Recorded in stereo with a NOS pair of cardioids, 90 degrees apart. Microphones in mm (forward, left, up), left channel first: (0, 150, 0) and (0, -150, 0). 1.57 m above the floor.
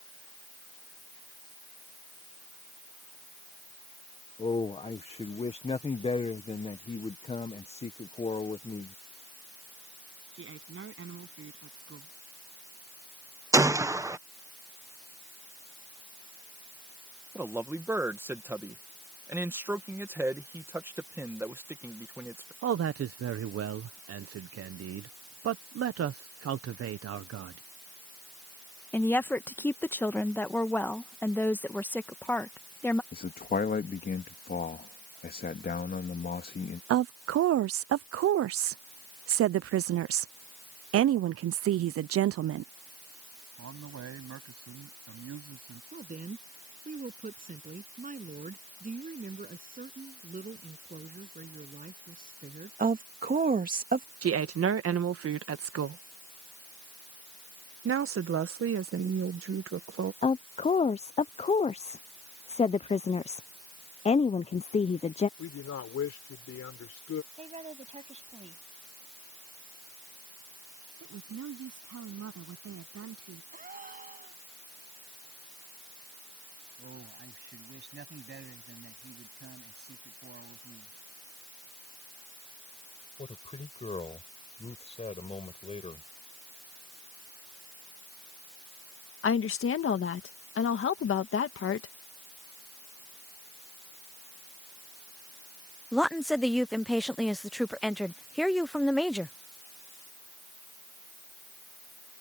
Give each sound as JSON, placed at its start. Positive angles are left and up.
{"t": 4.4, "sound": "a man speaking", "azimuth_deg": 20}
{"t": 10.3, "sound": "a woman speaking", "azimuth_deg": -45}
{"t": 13.5, "sound": "a gunshot", "azimuth_deg": -10}
{"t": 17.4, "sound": "a man speaking", "azimuth_deg": -5}
{"t": 22.6, "sound": "a man speaking", "azimuth_deg": -50}
{"t": 28.9, "sound": "a woman speaking", "azimuth_deg": 5}
{"t": 33.1, "sound": "a man speaking", "azimuth_deg": 30}
{"t": 36.9, "sound": "a woman speaking", "azimuth_deg": -50}
{"t": 43.6, "sound": "a man speaking", "azimuth_deg": -55}
{"t": 45.9, "sound": "a woman speaking", "azimuth_deg": -25}
{"t": 52.8, "sound": "a woman speaking", "azimuth_deg": -30}
{"t": 54.2, "sound": "a woman speaking", "azimuth_deg": -50}
{"t": 57.9, "sound": "a woman speaking", "azimuth_deg": -45}
{"t": 60.2, "sound": "a woman speaking", "azimuth_deg": 20}
{"t": 65.4, "sound": "a man speaking", "azimuth_deg": 55}
{"t": 67.3, "sound": "a woman speaking", "azimuth_deg": -20}
{"t": 71.0, "sound": "a woman speaking", "azimuth_deg": -55}
{"t": 73.5, "sound": "a gasp", "azimuth_deg": -30}
{"t": 76.8, "sound": "a man speaking", "azimuth_deg": -35}
{"t": 83.2, "sound": "a man speaking", "azimuth_deg": 20}
{"t": 89.2, "sound": "a woman speaking", "azimuth_deg": 45}
{"t": 95.9, "sound": "a woman speaking", "azimuth_deg": 0}